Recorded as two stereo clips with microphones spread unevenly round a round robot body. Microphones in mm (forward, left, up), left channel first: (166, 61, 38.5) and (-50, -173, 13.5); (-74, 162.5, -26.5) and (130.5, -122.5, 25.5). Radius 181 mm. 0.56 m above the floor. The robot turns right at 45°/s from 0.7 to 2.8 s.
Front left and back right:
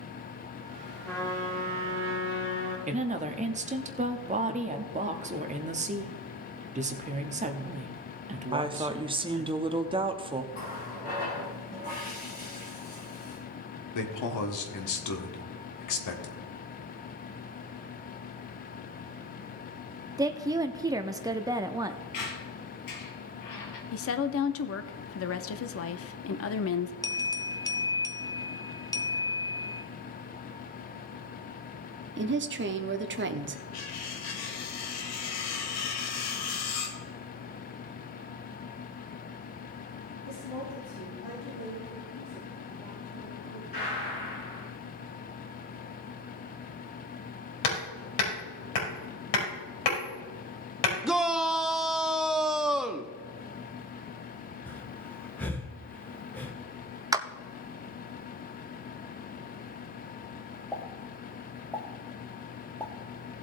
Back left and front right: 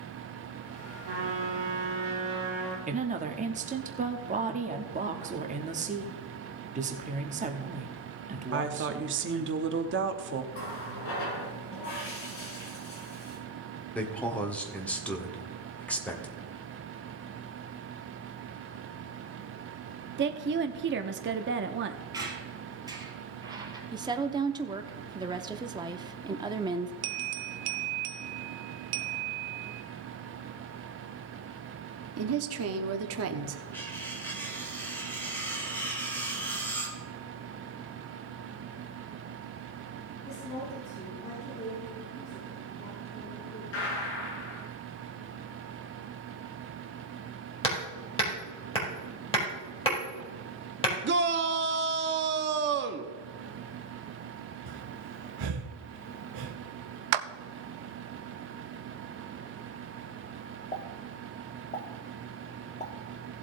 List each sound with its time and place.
1.1 s a trumpet: 35° right, 3.5 m; by 2.8 s 40° left, 3.5 m
2.9 s a woman speaking: 120° right, 1.0 m
8.5 s a woman speaking: 90° right, 1.0 m
10.5 s a running tap: 115° left, 5 m
13.9 s a man speaking: 45° left, 1.6 m
20.2 s a woman speaking: 85° right, 0.6 m
22.1 s a squeak: 25° left, 2.5 m
23.9 s a woman speaking: 30° left, 0.8 m
27.0 s a bell: 30° right, 1.0 m
32.2 s a woman speaking: 100° right, 1.1 m
33.7 s cutlery clinking: 40° left, 1.9 m
40.2 s a woman speaking: 70° left, 4.5 m
43.7 s a gunshot: 120° left, 5.5 m
47.6 s hammering: 50° left, 5 m
51.0 s a shout: 60° right, 0.8 m
54.7 s breathing: 35° right, 1.4 m
57.1 s a clap: 60° right, 0.8 m
60.7 s a pop: 135° left, 1.3 m